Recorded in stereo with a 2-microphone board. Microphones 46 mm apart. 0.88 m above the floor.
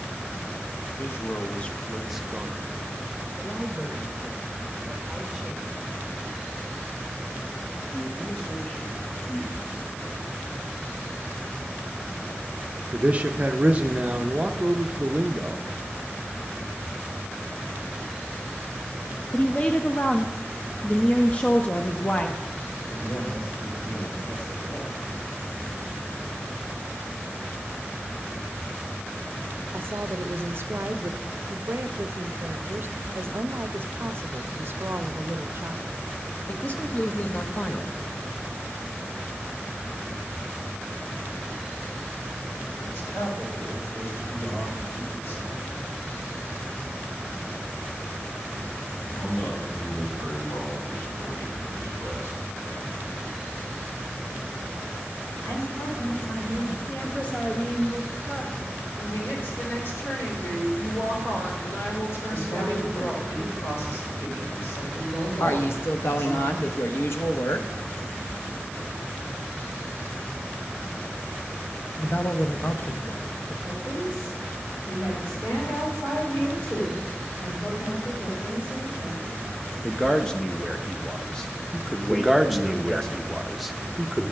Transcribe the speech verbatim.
Israel was place gone. The library that I checked. The administration. The bishop had risen now and walked over to the window. But he waited around the kneeling shoulder of his wife. I saw that it was inscribed with Hebraic-looking characters as unlike as possible to the scrawl of a little child. If this concludes we are final. Its capital was to belong to itself. I'll not rule very long this morning in this blessed land. I'm confident my moment. The Empress Irene will cut. Only it's the next turning, babe. You walk on, and I will turn down the road. Any process of thinking has something gone wrong. Are you still going on with your usual work? The battle was accomplished well. The police, we had to stand outside here too, and protesters were faced with the carriage. The guards knew where he was. He could wait. The guards knew where he was. He could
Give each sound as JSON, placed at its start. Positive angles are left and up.
{"t": 1.0, "sound": "a man speaking", "side_deg": 60, "distance_m": 0.7}
{"t": 3.4, "sound": "a woman speaking", "side_deg": 0, "distance_m": 1.1}
{"t": 7.9, "sound": "a man speaking", "side_deg": 55, "distance_m": 1.2}
{"t": 12.9, "sound": "a man speaking", "side_deg": -30, "distance_m": 0.5}
{"t": 19.3, "sound": "a woman speaking", "side_deg": 30, "distance_m": 0.5}
{"t": 22.9, "sound": "a man speaking", "side_deg": 60, "distance_m": 2.0}
{"t": 29.7, "sound": "a woman speaking", "side_deg": -55, "distance_m": 0.5}
{"t": 36.5, "sound": "a man speaking", "side_deg": 35, "distance_m": 0.8}
{"t": 42.8, "sound": "a man speaking", "side_deg": 70, "distance_m": 3.0}
{"t": 49.1, "sound": "a man speaking", "side_deg": 85, "distance_m": 5.0}
{"t": 55.4, "sound": "a woman speaking", "side_deg": 80, "distance_m": 3.5}
{"t": 56.9, "sound": "a woman speaking", "side_deg": 30, "distance_m": 2.0}
{"t": 59.0, "sound": "a woman speaking", "side_deg": 65, "distance_m": 3.5}
{"t": 62.3, "sound": "a man speaking", "side_deg": 75, "distance_m": 4.5}
{"t": 65.4, "sound": "a woman speaking", "side_deg": 65, "distance_m": 0.7}
{"t": 72.0, "sound": "a man speaking", "side_deg": 45, "distance_m": 0.5}
{"t": 73.6, "sound": "a woman speaking", "side_deg": 80, "distance_m": 3.5}
{"t": 79.8, "sound": "a man speaking", "side_deg": 15, "distance_m": 0.6}
{"t": 82.1, "sound": "a man speaking", "side_deg": 0, "distance_m": 0.7}